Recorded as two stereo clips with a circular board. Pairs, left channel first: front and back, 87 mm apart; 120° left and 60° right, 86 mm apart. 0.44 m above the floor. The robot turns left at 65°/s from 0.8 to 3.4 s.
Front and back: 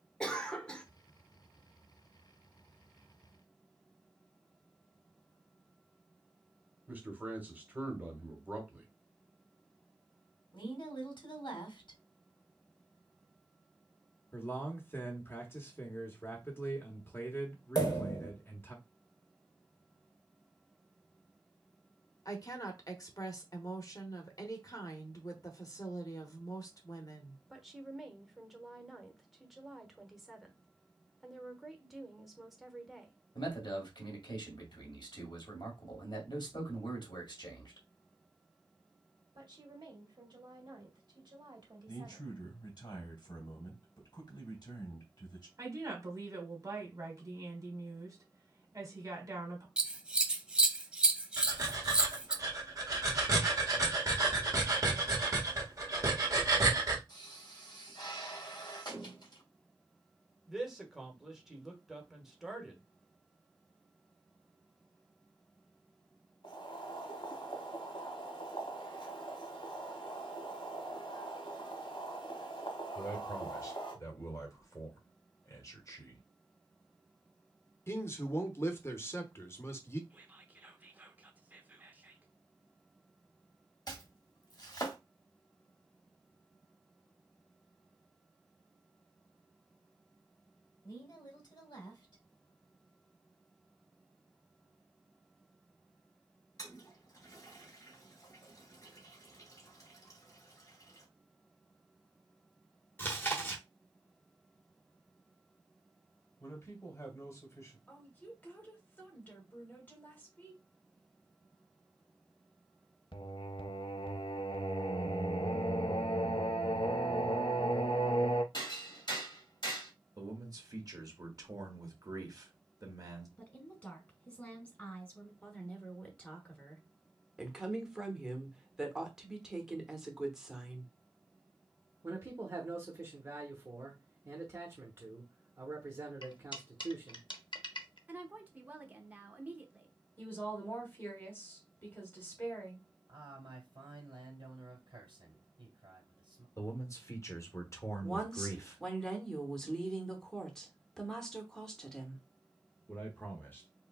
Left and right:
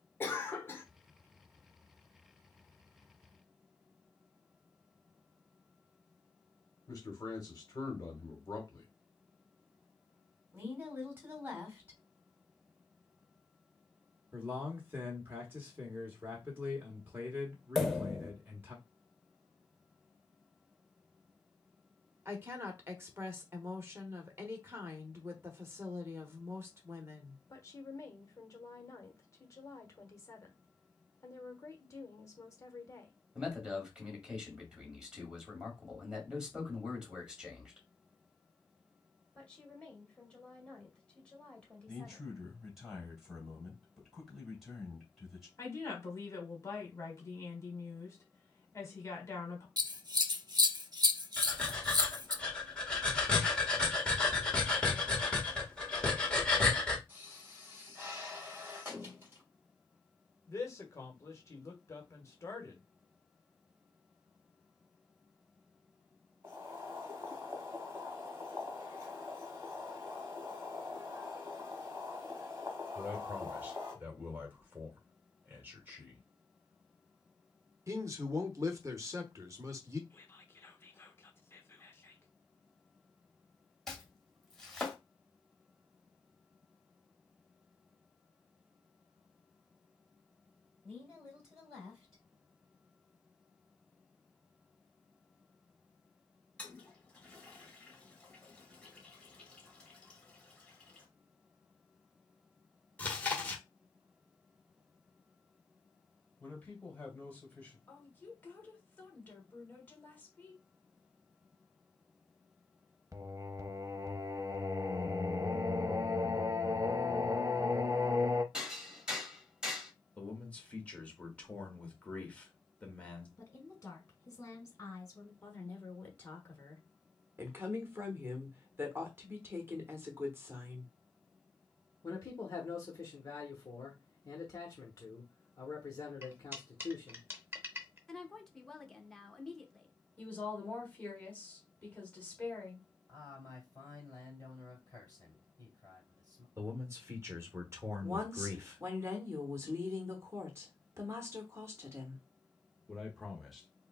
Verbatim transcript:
Mister Francis turned on him abruptly. Lean a little to the left. Her long, thin, practiced fingers rapidly unplaited, replaited, and tucked. I cannot express emotion of any kind with the facility of most women. But she remained from July ninth to July twenty-seventh, and there were great doings most every day. The method of communication between these two was remarkable in that no spoken words were exchanged. But she remained from July ninth to July twenty-seventh. The intruder retired for a moment, but quickly returned to the... Ch- I do not believe it will bite, Raggedy Andy mused, as he got down upon... This accomplished, he looked up and started. But I promise, that will I perform, answered she. Kings who won't lift their scepters must ye- Lean a little to the left. When a people have no sufficient... Oh, you god of thunder, Bruno Gillespie. The woman's features were torn with grief. The man... But in the dark, his lamb's eyes were... Father never would talk of her. And coming from him, that ought to be taken as a good sign. When a people have no sufficient value for, and attachment to, a representative constitution. And I'm going to be well again now, immediately. He was all the more furious, because despairing. Ah, my fine landowner of Carson, he cried with a smile. The woman's features were torn Once, with grief. When Lemuel was leaving the court, the master accosted him. What I promised,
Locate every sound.
0.2 s a cough: 75° left, 0.9 m; by 0.8 s 70° left, 0.9 m
6.9 s a man speaking: 120° left, 1.2 m
10.5 s a woman speaking: 5° left, 2.5 m
14.3 s a man speaking: 20° right, 1.0 m
17.8 s a pop: 30° left, 0.8 m
22.2 s a woman speaking: 10° right, 1.1 m
27.5 s a woman speaking: 90° left, 1.1 m
33.4 s a man speaking: 20° left, 1.9 m
39.4 s a woman speaking: 165° right, 2.0 m
41.9 s a man speaking: 25° left, 2.5 m
45.6 s a woman speaking: 155° left, 1.6 m
49.8 s scissors: 100° right, 0.6 m
51.4 s breathing: 170° right, 1.6 m
57.1 s a pop: 5° left, 2.5 m
60.5 s a man speaking: 95° left, 1.2 m
66.4 s boiling: 5° right, 1.4 m
73.0 s a man speaking: straight ahead, 1.8 m
77.9 s a man speaking: 35° right, 0.8 m
80.1 s whispering: 130° left, 0.8 m
83.9 s chopping: 35° left, 1.3 m
90.8 s a woman speaking: 25° left, 2.5 m
96.6 s a toilet flushing: 40° left, 2.5 m
103.0 s chewing: 55° left, 1.2 m
106.4 s a man speaking: 50° left, 1.7 m
107.9 s a woman speaking: 60° left, 1.6 m
113.1 s singing: 10° right, 0.5 m
118.5 s hammering: 20° left, 2 m
120.2 s a man speaking: 175° right, 1.3 m
123.4 s a woman speaking: 65° left, 1.5 m
125.4 s a woman speaking: 65° left, 1.1 m
127.4 s a woman speaking: 100° right, 1.0 m
132.0 s a man speaking: 140° left, 0.9 m
136.2 s cutlery clinking: straight ahead, 0.7 m
138.1 s a woman speaking: 175° right, 0.7 m
140.2 s a woman speaking: 55° left, 1.7 m
143.1 s a man speaking: 175° right, 2.0 m
146.6 s a man speaking: 25° right, 1.1 m
148.0 s a woman speaking: 80° right, 1.0 m
152.9 s a man speaking: 30° left, 0.7 m